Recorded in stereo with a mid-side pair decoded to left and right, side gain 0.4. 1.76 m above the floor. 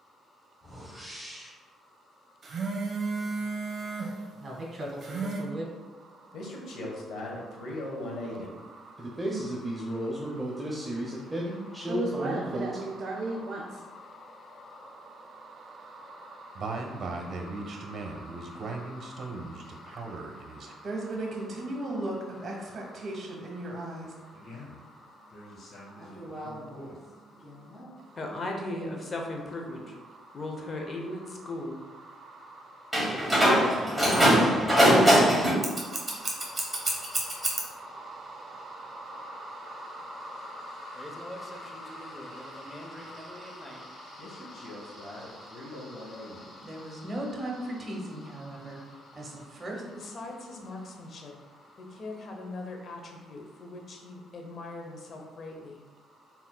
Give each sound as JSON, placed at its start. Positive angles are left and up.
{"t": 0.6, "sound": "a whoosh", "azimuth_deg": 5, "distance_m": 1.9}
{"t": 2.4, "sound": "a phone buzzing", "azimuth_deg": -50, "distance_m": 1.6}
{"t": 4.4, "sound": "a man speaking", "azimuth_deg": -30, "distance_m": 1.7}
{"t": 6.3, "sound": "a man speaking", "azimuth_deg": 65, "distance_m": 1.2}
{"t": 9.0, "sound": "a man speaking", "azimuth_deg": -15, "distance_m": 0.7}
{"t": 11.9, "sound": "a woman speaking", "azimuth_deg": -50, "distance_m": 0.6}
{"t": 16.6, "sound": "a man speaking", "azimuth_deg": -55, "distance_m": 0.8}
{"t": 20.8, "sound": "a woman speaking", "azimuth_deg": -50, "distance_m": 1.2}
{"t": 24.3, "sound": "a man speaking", "azimuth_deg": 45, "distance_m": 1.9}
{"t": 26.0, "sound": "a woman speaking", "azimuth_deg": 10, "distance_m": 1.7}
{"t": 28.2, "sound": "a woman speaking", "azimuth_deg": 45, "distance_m": 0.7}
{"t": 32.9, "sound": "a door slam", "azimuth_deg": 0, "distance_m": 1.9}
{"t": 35.6, "sound": "scissors", "azimuth_deg": -20, "distance_m": 1.2}
{"t": 41.0, "sound": "a man speaking", "azimuth_deg": 5, "distance_m": 0.8}
{"t": 44.2, "sound": "a man speaking", "azimuth_deg": 55, "distance_m": 1.9}
{"t": 46.6, "sound": "a woman speaking", "azimuth_deg": -25, "distance_m": 1.1}
{"t": 49.9, "sound": "a woman speaking", "azimuth_deg": 55, "distance_m": 0.8}